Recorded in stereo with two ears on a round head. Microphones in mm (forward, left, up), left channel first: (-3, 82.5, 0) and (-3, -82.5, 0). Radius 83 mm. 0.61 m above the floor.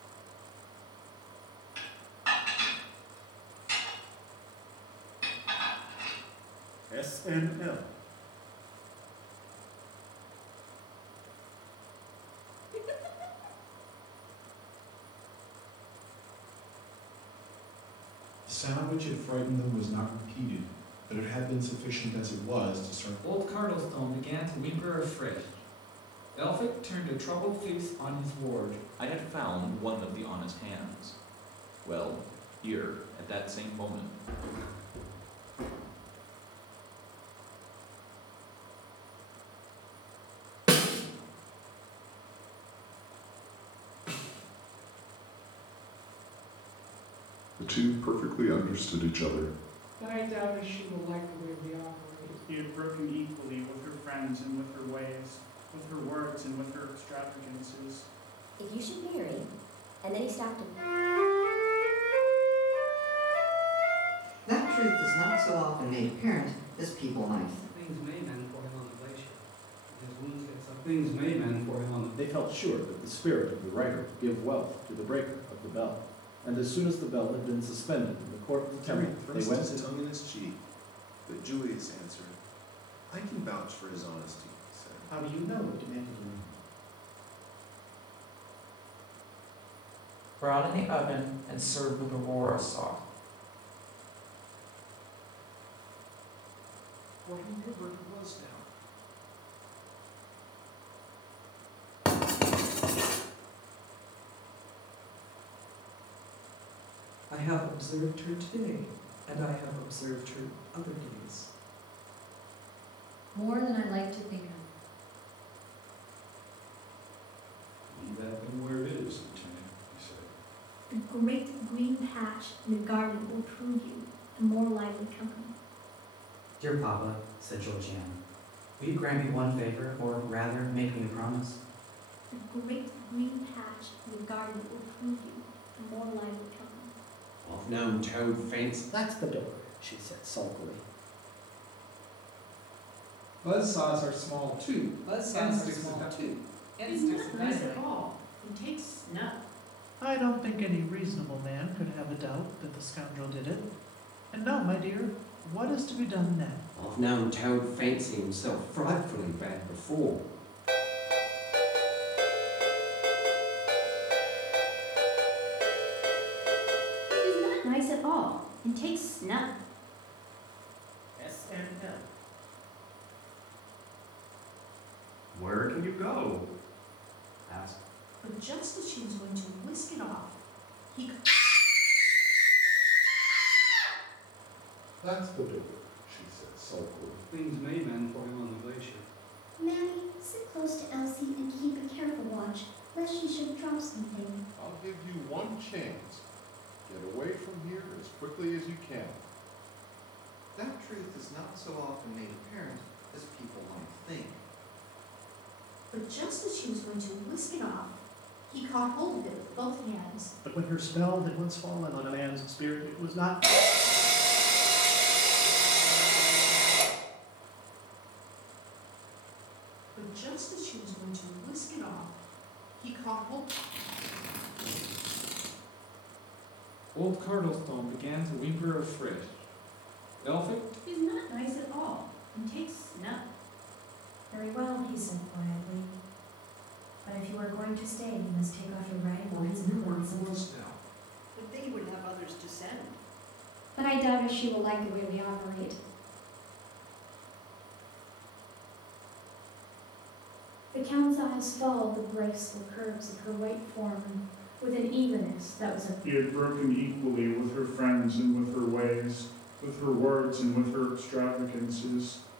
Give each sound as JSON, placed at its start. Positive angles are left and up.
{"t": 1.8, "sound": "dishes clattering", "side_deg": -20, "distance_m": 2.0}
{"t": 6.9, "sound": "a man speaking", "side_deg": -15, "distance_m": 0.5}
{"t": 12.7, "sound": "a giggle", "side_deg": 40, "distance_m": 0.5}
{"t": 18.5, "sound": "a man speaking", "side_deg": -40, "distance_m": 1.1}
{"t": 23.2, "sound": "a man speaking", "side_deg": 35, "distance_m": 1.2}
{"t": 29.0, "sound": "a man speaking", "side_deg": -20, "distance_m": 0.6}
{"t": 34.3, "sound": "a thud", "side_deg": -50, "distance_m": 2.0}
{"t": 40.7, "sound": "a snare drum", "side_deg": -20, "distance_m": 0.6}
{"t": 44.1, "sound": "a snare drum", "side_deg": -5, "distance_m": 0.6}
{"t": 47.6, "sound": "a man speaking", "side_deg": 15, "distance_m": 0.8}
{"t": 50.0, "sound": "a woman speaking", "side_deg": -55, "distance_m": 2.0}
{"t": 52.5, "sound": "a man speaking", "side_deg": -15, "distance_m": 0.9}
{"t": 58.6, "sound": "a woman speaking", "side_deg": -20, "distance_m": 0.6}
{"t": 60.8, "sound": "a flute", "side_deg": -45, "distance_m": 2.0}
{"t": 64.5, "sound": "a man speaking", "side_deg": -35, "distance_m": 1.7}
{"t": 67.7, "sound": "a man speaking", "side_deg": -35, "distance_m": 2.0}
{"t": 70.8, "sound": "a man speaking", "side_deg": -15, "distance_m": 1.7}
{"t": 72.2, "sound": "a man speaking", "side_deg": 20, "distance_m": 0.6}
{"t": 78.8, "sound": "a man speaking", "side_deg": 15, "distance_m": 0.6}
{"t": 85.1, "sound": "a man speaking", "side_deg": 35, "distance_m": 1.2}
{"t": 90.4, "sound": "a woman speaking", "side_deg": 10, "distance_m": 0.9}
{"t": 97.2, "sound": "a woman speaking", "side_deg": -55, "distance_m": 2.0}
{"t": 102.0, "sound": "writing", "side_deg": 5, "distance_m": 0.6}
{"t": 107.3, "sound": "a woman speaking", "side_deg": -30, "distance_m": 1.3}
{"t": 113.3, "sound": "a woman speaking", "side_deg": -5, "distance_m": 1.8}
{"t": 117.9, "sound": "a man speaking", "side_deg": -35, "distance_m": 1.9}
{"t": 120.9, "sound": "a woman speaking", "side_deg": -30, "distance_m": 1.8}
{"t": 126.6, "sound": "a man speaking", "side_deg": -50, "distance_m": 1.7}
{"t": 132.3, "sound": "a woman speaking", "side_deg": 25, "distance_m": 0.7}
{"t": 137.4, "sound": "a man speaking", "side_deg": -35, "distance_m": 1.1}
{"t": 138.9, "sound": "a man speaking", "side_deg": 25, "distance_m": 0.6}
{"t": 143.4, "sound": "a woman speaking", "side_deg": -5, "distance_m": 1.1}
{"t": 145.1, "sound": "a woman speaking", "side_deg": -35, "distance_m": 1.0}
{"t": 146.9, "sound": "a woman speaking", "side_deg": 30, "distance_m": 1.2}
{"t": 150.0, "sound": "a woman speaking", "side_deg": -5, "distance_m": 0.7}
{"t": 156.8, "sound": "a man speaking", "side_deg": 25, "distance_m": 0.9}
{"t": 160.7, "sound": "a ringtone", "side_deg": -55, "distance_m": 1.1}
{"t": 167.2, "sound": "a woman speaking", "side_deg": -10, "distance_m": 0.8}
{"t": 171.2, "sound": "a man speaking", "side_deg": -10, "distance_m": 0.9}
{"t": 175.3, "sound": "a man speaking", "side_deg": -10, "distance_m": 1.7}
{"t": 178.2, "sound": "a woman speaking", "side_deg": -10, "distance_m": 1.0}
{"t": 181.2, "sound": "a scream", "side_deg": 25, "distance_m": 1.1}
{"t": 185.0, "sound": "a man speaking", "side_deg": -50, "distance_m": 2.0}
{"t": 187.3, "sound": "a man speaking", "side_deg": 10, "distance_m": 1.3}
{"t": 189.6, "sound": "a woman speaking", "side_deg": 20, "distance_m": 1.2}
{"t": 194.6, "sound": "a man speaking", "side_deg": 20, "distance_m": 0.6}
{"t": 200.6, "sound": "a man speaking", "side_deg": -30, "distance_m": 1.8}
{"t": 205.9, "sound": "a woman speaking", "side_deg": -40, "distance_m": 1.8}
{"t": 210.4, "sound": "a man speaking", "side_deg": 20, "distance_m": 0.7}
{"t": 213.4, "sound": "a drill", "side_deg": -30, "distance_m": 0.7}
{"t": 220.0, "sound": "a woman speaking", "side_deg": -60, "distance_m": 1.9}
{"t": 223.5, "sound": "tearing paper", "side_deg": -5, "distance_m": 0.5}
{"t": 226.9, "sound": "a man speaking", "side_deg": 30, "distance_m": 0.7}
{"t": 230.9, "sound": "a woman speaking", "side_deg": -10, "distance_m": 1.6}
{"t": 234.3, "sound": "a woman speaking", "side_deg": 10, "distance_m": 1.3}
{"t": 239.3, "sound": "a woman speaking", "side_deg": 35, "distance_m": 1.4}
{"t": 241.4, "sound": "a man speaking", "side_deg": -40, "distance_m": 0.7}
{"t": 243.8, "sound": "a woman speaking", "side_deg": 50, "distance_m": 1.1}
{"t": 250.7, "sound": "a woman speaking", "side_deg": -50, "distance_m": 1.4}
{"t": 256.0, "sound": "a man speaking", "side_deg": -30, "distance_m": 1.1}